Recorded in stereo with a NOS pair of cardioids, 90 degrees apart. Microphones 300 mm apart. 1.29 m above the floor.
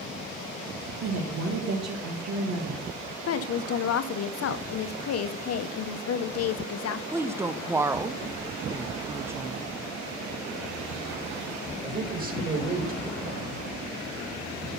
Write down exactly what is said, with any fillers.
And then one adventure after another. French was generosity itself, and his praise paid in his early days of disaster. Please don't quarrel. I think I see my way to it.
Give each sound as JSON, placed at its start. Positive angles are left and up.
{"t": 1.0, "sound": "a woman speaking", "azimuth_deg": -65, "distance_m": 1.8}
{"t": 3.3, "sound": "a woman speaking", "azimuth_deg": 55, "distance_m": 0.8}
{"t": 7.1, "sound": "a woman speaking", "azimuth_deg": -10, "distance_m": 0.5}
{"t": 11.8, "sound": "a man speaking", "azimuth_deg": -30, "distance_m": 2.5}